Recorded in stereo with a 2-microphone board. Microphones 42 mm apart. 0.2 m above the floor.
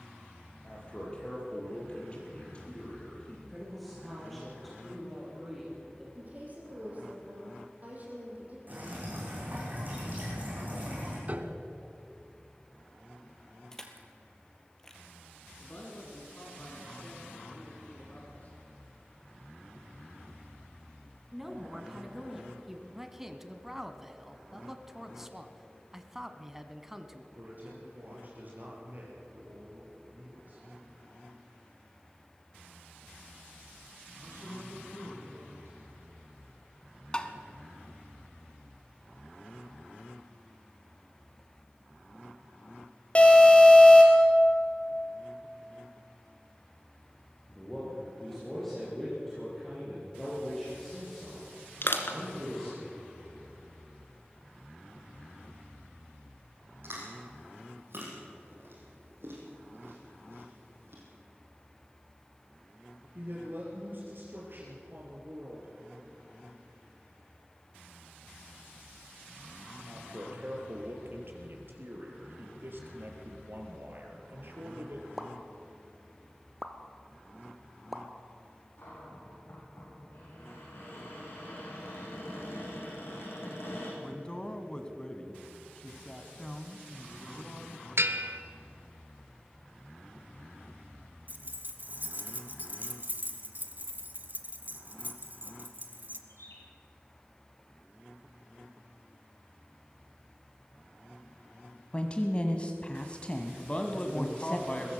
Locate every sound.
0.6 s a man speaking: 25° left (ahead or behind), 6 m
3.5 s a woman speaking: centre (ahead or behind), 5.5 m
6.2 s a woman speaking: 40° right (ahead or behind), 6.5 m
8.7 s dripping: 45° right (ahead or behind), 7.5 m
11.3 s a piano: 40° right (ahead or behind), 1.1 m
13.7 s crushing: 10° left (ahead or behind), 2 m
15.6 s a man speaking: 40° left (ahead or behind), 2.5 m
21.3 s a woman speaking: 5° right (ahead or behind), 2.5 m
22.9 s a man speaking: 5° right (ahead or behind), 1.4 m
27.4 s a man speaking: 40° right (ahead or behind), 5.5 m
34.2 s a woman speaking: 75° right (ahead or behind), 5 m
37.1 s tapping: 20° left (ahead or behind), 1.2 m
43.1 s an alarm: 30° left (ahead or behind), 3 m
47.5 s a man speaking: 5° left (ahead or behind), 6.5 m
51.8 s crushing: 60° left (ahead or behind), 1.7 m
56.8 s chewing: 60° right (ahead or behind), 5 m
63.1 s a woman speaking: 55° right (ahead or behind), 4 m
69.9 s a man speaking: 55° right (ahead or behind), 4 m
75.2 s a pop: 5° right (ahead or behind), 0.9 m
78.8 s a cupboard door: 70° left (ahead or behind), 9 m
84.0 s a man speaking: 20° left (ahead or behind), 1.8 m
88.0 s a bell: 65° right (ahead or behind), 0.8 m
91.3 s keys jangling: 45° right (ahead or behind), 1.6 m
96.3 s a bird: 85° left, 5 m
101.9 s a woman speaking: 25° left (ahead or behind), 1.2 m
103.6 s a man speaking: 25° left (ahead or behind), 1.2 m